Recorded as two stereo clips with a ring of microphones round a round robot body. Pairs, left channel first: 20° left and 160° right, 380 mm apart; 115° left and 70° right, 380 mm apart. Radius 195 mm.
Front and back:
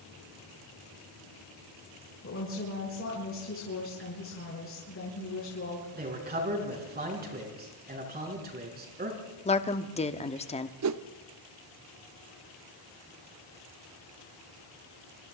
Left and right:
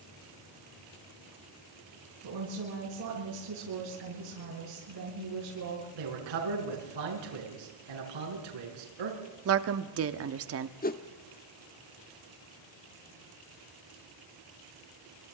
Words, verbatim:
But when Sir Launcelot missed his horse and his harness, then he wished well. They were covered with fine twigs, and upon the twigs er Larkham did understand.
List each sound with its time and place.
2.2 s a woman speaking: 35° right, 6.5 m
6.0 s a man speaking: 90° right, 6.5 m
9.4 s a woman speaking: 45° right, 1.2 m
10.8 s a whoosh: 175° left, 0.9 m